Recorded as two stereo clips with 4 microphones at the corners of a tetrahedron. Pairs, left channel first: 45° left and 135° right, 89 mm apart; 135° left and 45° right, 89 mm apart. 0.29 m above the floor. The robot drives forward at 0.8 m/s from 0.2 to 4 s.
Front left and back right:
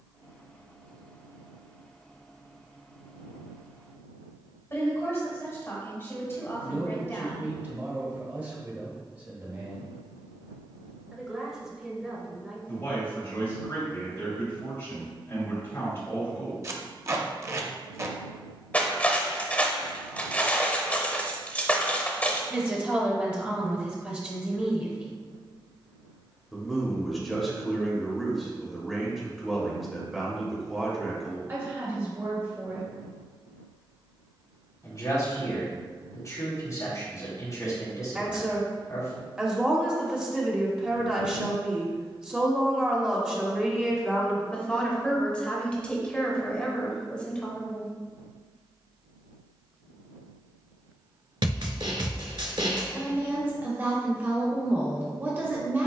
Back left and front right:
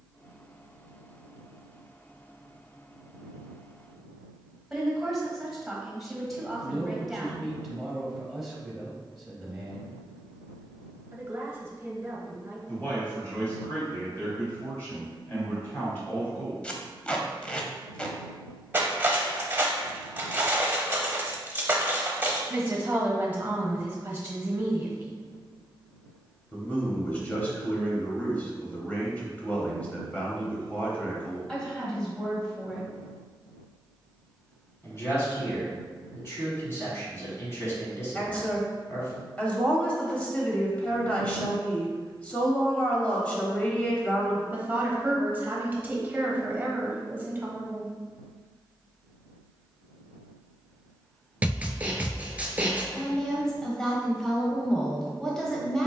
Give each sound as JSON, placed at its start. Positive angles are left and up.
{"t": 4.7, "sound": "a woman speaking", "azimuth_deg": 45, "distance_m": 1.5}
{"t": 6.6, "sound": "a man speaking", "azimuth_deg": -120, "distance_m": 1.4}
{"t": 11.1, "sound": "a woman speaking", "azimuth_deg": -60, "distance_m": 1.1}
{"t": 12.7, "sound": "a man speaking", "azimuth_deg": 90, "distance_m": 1.8}
{"t": 16.6, "sound": "tape being pulled", "azimuth_deg": -160, "distance_m": 0.5}
{"t": 18.7, "sound": "cutlery clinking", "azimuth_deg": -10, "distance_m": 0.7}
{"t": 22.5, "sound": "a woman speaking", "azimuth_deg": -85, "distance_m": 0.9}
{"t": 26.5, "sound": "a man speaking", "azimuth_deg": 140, "distance_m": 0.9}
{"t": 31.5, "sound": "a woman speaking", "azimuth_deg": -150, "distance_m": 1.5}
{"t": 34.8, "sound": "a man speaking", "azimuth_deg": 85, "distance_m": 1.8}
{"t": 38.1, "sound": "a woman speaking", "azimuth_deg": 165, "distance_m": 0.9}
{"t": 44.5, "sound": "a woman speaking", "azimuth_deg": -15, "distance_m": 0.9}
{"t": 51.4, "sound": "a snare drum", "azimuth_deg": -115, "distance_m": 0.6}
{"t": 52.9, "sound": "a woman speaking", "azimuth_deg": -155, "distance_m": 0.9}